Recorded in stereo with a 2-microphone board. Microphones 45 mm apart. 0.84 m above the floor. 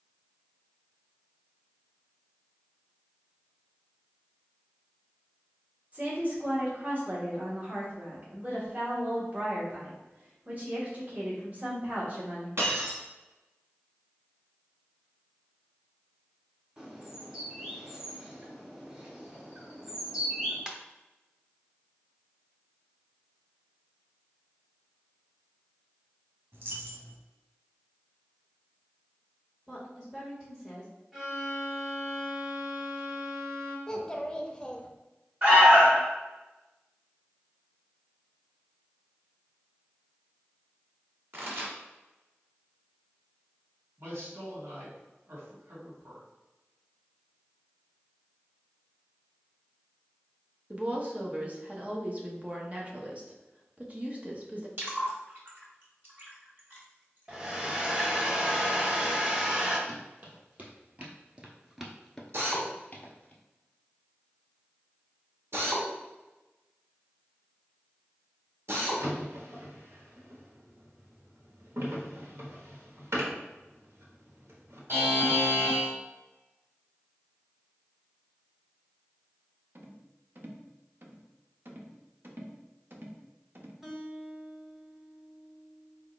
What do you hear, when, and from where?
5.9 s a woman speaking: 40° right (ahead or behind), 1.4 m
12.6 s breaking glass: 65° right (ahead or behind), 1.6 m
16.8 s a bird: 20° right (ahead or behind), 1.3 m
20.7 s a ringtone: 10° right (ahead or behind), 0.7 m
26.5 s a dropped coin: 55° right (ahead or behind), 1.1 m
29.7 s a woman speaking: 20° right (ahead or behind), 1.5 m
31.1 s a violin: 10° right (ahead or behind), 1.5 m
33.9 s a child speaking: 15° left (ahead or behind), 0.7 m
35.4 s an alarm: 50° right (ahead or behind), 1.5 m
41.3 s a pop: 55° right (ahead or behind), 1.9 m
44.0 s a man speaking: 70° right (ahead or behind), 1.9 m
50.7 s a woman speaking: 35° right (ahead or behind), 0.8 m
54.8 s a splash: 50° right (ahead or behind), 1.5 m
57.3 s a hair dryer: 15° right (ahead or behind), 0.8 m
59.9 s running footsteps: 45° right (ahead or behind), 1.8 m; by 63.3 s 40° left (ahead or behind), 1.3 m
62.3 s a drill: 65° right (ahead or behind), 1.2 m
68.8 s a drawer: 80° right, 1.2 m
74.9 s a buzzer: 70° right (ahead or behind), 1.5 m
79.8 s a rattle: 55° right (ahead or behind), 0.6 m
83.8 s a guitar: 10° right (ahead or behind), 1.6 m